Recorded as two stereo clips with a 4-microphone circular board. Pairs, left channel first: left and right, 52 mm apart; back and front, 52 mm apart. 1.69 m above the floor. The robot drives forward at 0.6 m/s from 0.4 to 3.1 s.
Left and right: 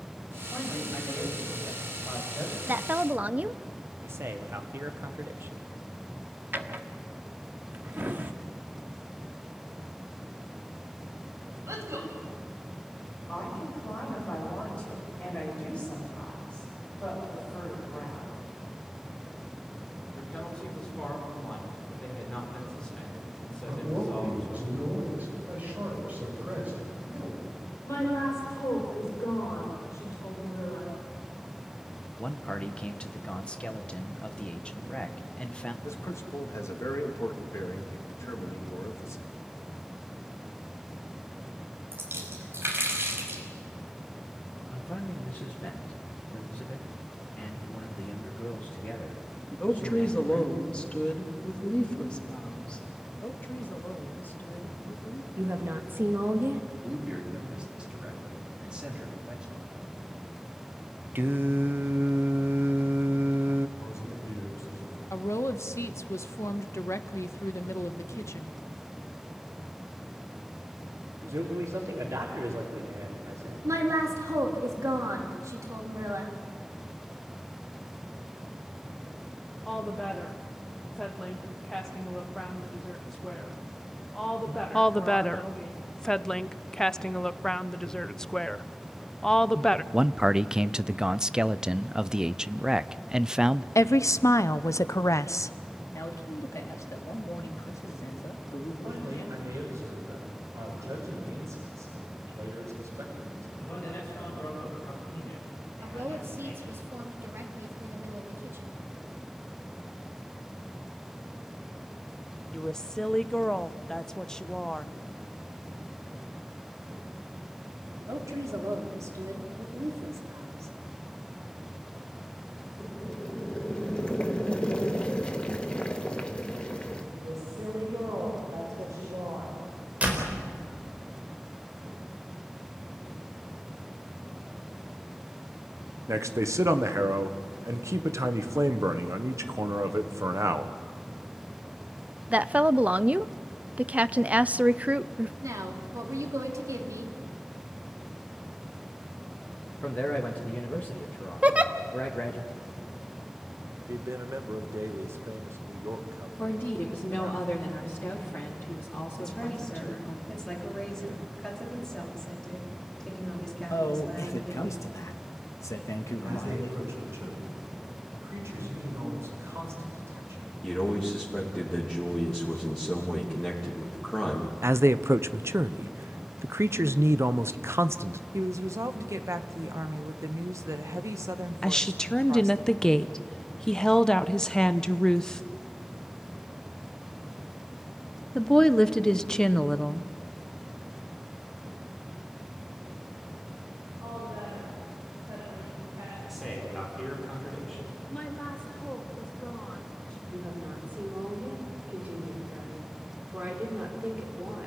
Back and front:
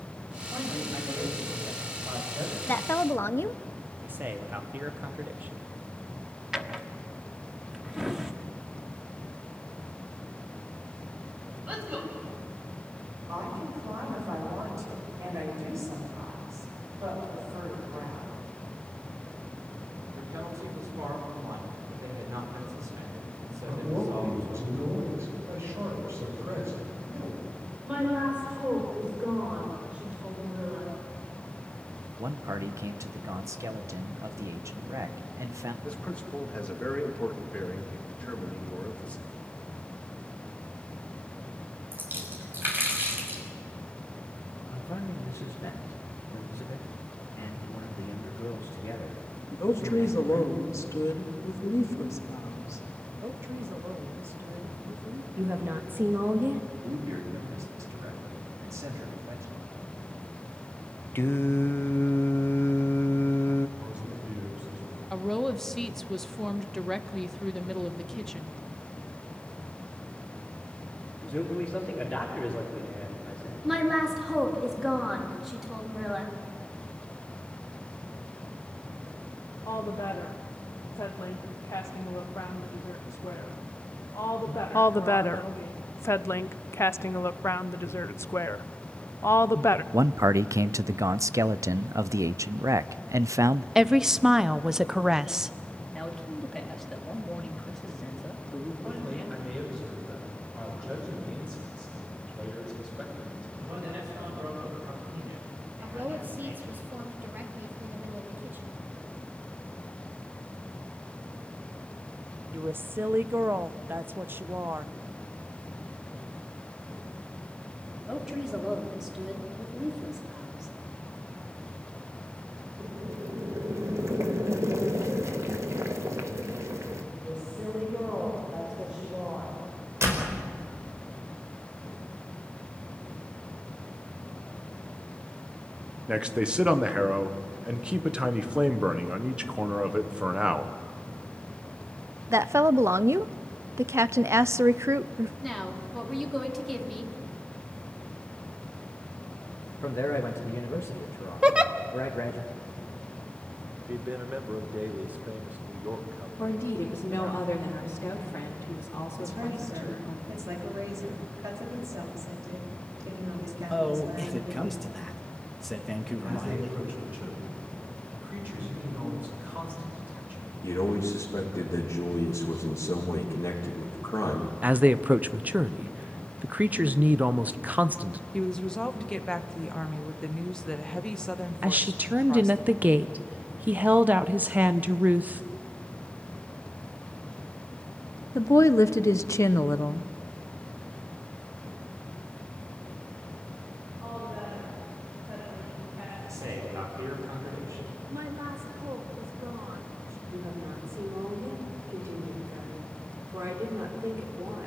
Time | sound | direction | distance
0.5 | a man speaking | 25° left | 8 m
2.7 | a woman speaking | 135° right | 0.7 m
4.0 | a man speaking | 55° right | 1.3 m
6.5 | a drawer | 80° right | 1.4 m
11.7 | a woman speaking | 60° right | 10 m
13.3 | a woman speaking | 20° left | 9.5 m
20.1 | a woman speaking | 15° left | 6.5 m
23.6 | a man speaking | 30° right | 8 m
27.8 | a woman speaking | 65° left | 7.5 m
32.2 | a man speaking | 20° left | 1.6 m
35.8 | a man speaking | 115° left | 3 m
41.9 | a splash | 50° right | 5.5 m
44.7 | a man speaking | 150° left | 2 m
49.5 | a woman speaking | 160° left | 3 m
53.1 | a woman speaking | 35° left | 2.5 m
55.4 | a woman speaking | 50° right | 2.0 m
56.8 | a man speaking | 20° right | 4 m
61.1 | singing | 140° right | 1.1 m
63.8 | a man speaking | 65° left | 7.5 m
65.1 | a woman speaking | 100° left | 1.3 m
71.2 | a man speaking | 100° right | 3.5 m
73.6 | a woman speaking | 85° right | 4 m
79.7 | a woman speaking | 175° left | 1.3 m
84.7 | a woman speaking | 165° left | 0.7 m
89.9 | a man speaking | 15° right | 0.6 m
93.8 | a woman speaking | 80° left | 0.8 m
95.9 | a man speaking | 100° left | 3 m
98.8 | a man speaking | 70° right | 5.5 m
103.6 | a man speaking | 30° left | 8.5 m
105.8 | a woman speaking | 50° right | 3.5 m
112.5 | a woman speaking | 15° left | 0.7 m
118.0 | a woman speaking | 80° right | 4 m
122.8 | boiling | 20° left | 1.4 m
127.1 | a woman speaking | 75° right | 6 m
130.0 | a door slam | 30° right | 4.5 m
136.1 | a man speaking | 70° right | 1.5 m
142.3 | a woman speaking | 30° right | 0.6 m
145.4 | a woman speaking | 90° right | 3.5 m
149.8 | a man speaking | 145° left | 1.8 m
151.4 | a giggle | 55° right | 1.2 m
153.9 | a man speaking | 60° right | 1.6 m
156.4 | a woman speaking | 140° left | 3 m
159.2 | a woman speaking | 10° left | 4.5 m
163.7 | a man speaking | 95° left | 2 m
166.2 | a man speaking | 55° right | 8 m
170.6 | a man speaking | 165° left | 3 m
174.6 | a man speaking | 60° right | 0.8 m
178.3 | a woman speaking | 105° right | 1.6 m
181.6 | a woman speaking | 20° left | 0.6 m
188.3 | a woman speaking | 165° left | 1.0 m
194.0 | a woman speaking | 55° right | 9 m
196.2 | a man speaking | straight ahead | 5.5 m
198.1 | a woman speaking | 20° left | 3.5 m
200.3 | a woman speaking | 30° right | 5.5 m